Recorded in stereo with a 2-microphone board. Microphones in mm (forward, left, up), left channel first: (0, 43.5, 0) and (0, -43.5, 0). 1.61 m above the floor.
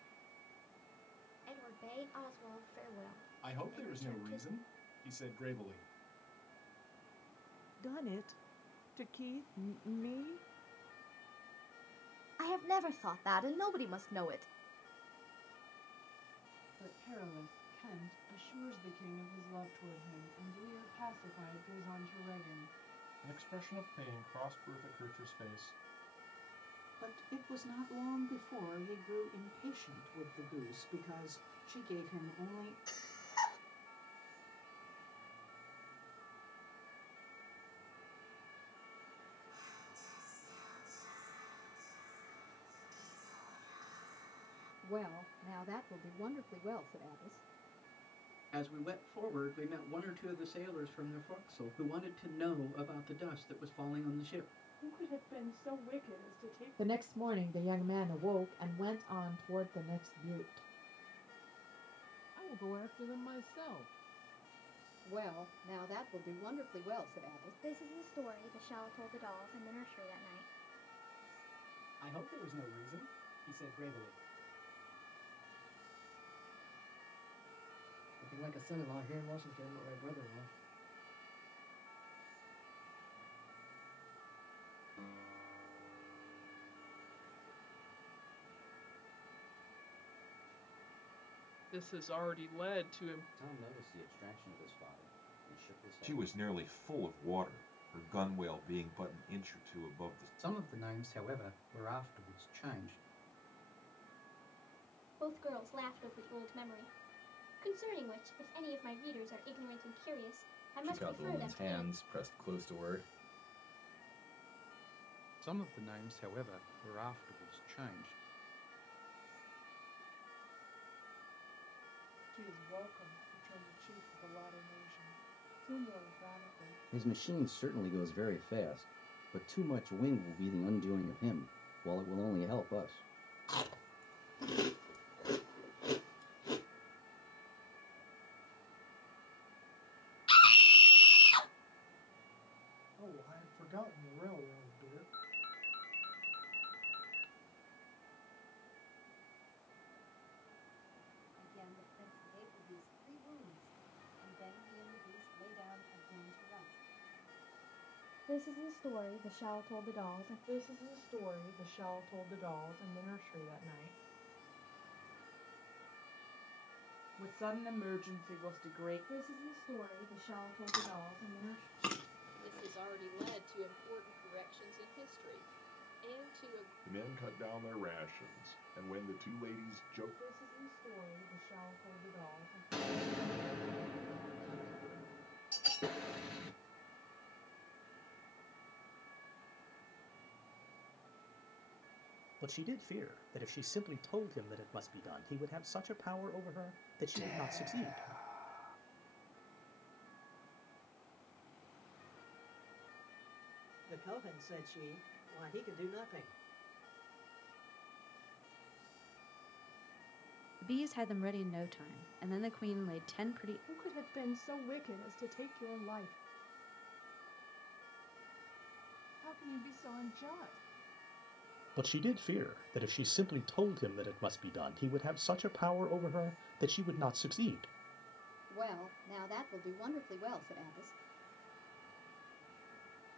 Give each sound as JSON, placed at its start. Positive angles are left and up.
{"t": 1.5, "sound": "a woman speaking", "side_deg": 15, "distance_m": 1.5}
{"t": 3.4, "sound": "a man speaking", "side_deg": 0, "distance_m": 2.5}
{"t": 7.8, "sound": "a woman speaking", "side_deg": 30, "distance_m": 0.5}
{"t": 12.4, "sound": "a woman speaking", "side_deg": -35, "distance_m": 0.6}
{"t": 16.8, "sound": "a woman speaking", "side_deg": -20, "distance_m": 5.0}
{"t": 23.2, "sound": "a man speaking", "side_deg": -70, "distance_m": 1.6}
{"t": 27.0, "sound": "a woman speaking", "side_deg": -50, "distance_m": 1.6}
{"t": 32.9, "sound": "breathing", "side_deg": 55, "distance_m": 0.6}
{"t": 39.5, "sound": "whispering", "side_deg": -45, "distance_m": 1.1}
{"t": 44.8, "sound": "a woman speaking", "side_deg": -30, "distance_m": 0.7}
{"t": 48.5, "sound": "a man speaking", "side_deg": -10, "distance_m": 3.5}
{"t": 54.8, "sound": "a woman speaking", "side_deg": -15, "distance_m": 4.0}
{"t": 56.8, "sound": "a woman speaking", "side_deg": -60, "distance_m": 0.6}
{"t": 62.4, "sound": "a woman speaking", "side_deg": 70, "distance_m": 0.5}
{"t": 65.0, "sound": "a woman speaking", "side_deg": -45, "distance_m": 1.6}
{"t": 67.6, "sound": "a woman speaking", "side_deg": 15, "distance_m": 1.1}
{"t": 72.0, "sound": "a man speaking", "side_deg": -25, "distance_m": 3.5}
{"t": 78.2, "sound": "a man speaking", "side_deg": -20, "distance_m": 2.5}
{"t": 85.0, "sound": "a guitar", "side_deg": -5, "distance_m": 3.5}
{"t": 91.7, "sound": "a woman speaking", "side_deg": 10, "distance_m": 0.6}
{"t": 93.4, "sound": "a man speaking", "side_deg": -55, "distance_m": 1.6}
{"t": 96.0, "sound": "a man speaking", "side_deg": -25, "distance_m": 1.5}
{"t": 100.4, "sound": "a man speaking", "side_deg": -30, "distance_m": 2.5}
{"t": 105.2, "sound": "a woman speaking", "side_deg": -40, "distance_m": 2.5}
{"t": 110.8, "sound": "a man speaking", "side_deg": -25, "distance_m": 1.0}
{"t": 115.4, "sound": "a man speaking", "side_deg": -10, "distance_m": 0.6}
{"t": 122.3, "sound": "a woman speaking", "side_deg": -10, "distance_m": 1.2}
{"t": 126.9, "sound": "a man speaking", "side_deg": 50, "distance_m": 0.5}
{"t": 133.5, "sound": "chewing", "side_deg": 50, "distance_m": 1.1}
{"t": 140.3, "sound": "a scream", "side_deg": 85, "distance_m": 0.7}
{"t": 143.0, "sound": "a man speaking", "side_deg": -55, "distance_m": 2.0}
{"t": 145.1, "sound": "a ringtone", "side_deg": 30, "distance_m": 0.6}
{"t": 151.4, "sound": "a woman speaking", "side_deg": -30, "distance_m": 6.0}
{"t": 158.3, "sound": "a woman speaking", "side_deg": 40, "distance_m": 0.9}
{"t": 160.5, "sound": "a woman speaking", "side_deg": -15, "distance_m": 3.0}
{"t": 167.2, "sound": "a woman speaking", "side_deg": -15, "distance_m": 1.4}
{"t": 169.1, "sound": "a woman speaking", "side_deg": -5, "distance_m": 3.0}
{"t": 170.7, "sound": "chewing", "side_deg": 10, "distance_m": 1.5}
{"t": 172.4, "sound": "a woman speaking", "side_deg": -75, "distance_m": 1.1}
{"t": 176.8, "sound": "a man speaking", "side_deg": -30, "distance_m": 1.0}
{"t": 180.2, "sound": "a woman speaking", "side_deg": -30, "distance_m": 3.5}
{"t": 182.7, "sound": "an explosion", "side_deg": -10, "distance_m": 4.5}
{"t": 185.5, "sound": "a bell", "side_deg": -20, "distance_m": 4.0}
{"t": 192.4, "sound": "a man speaking", "side_deg": -40, "distance_m": 0.7}
{"t": 197.1, "sound": "whispering", "side_deg": -25, "distance_m": 3.5}
{"t": 203.9, "sound": "a man speaking", "side_deg": -40, "distance_m": 2.5}
{"t": 210.6, "sound": "a woman speaking", "side_deg": 0, "distance_m": 0.6}
{"t": 213.7, "sound": "a woman speaking", "side_deg": 40, "distance_m": 0.7}
{"t": 219.2, "sound": "a woman speaking", "side_deg": 40, "distance_m": 0.7}
{"t": 221.8, "sound": "a man speaking", "side_deg": -60, "distance_m": 0.7}
{"t": 228.5, "sound": "a woman speaking", "side_deg": -50, "distance_m": 1.4}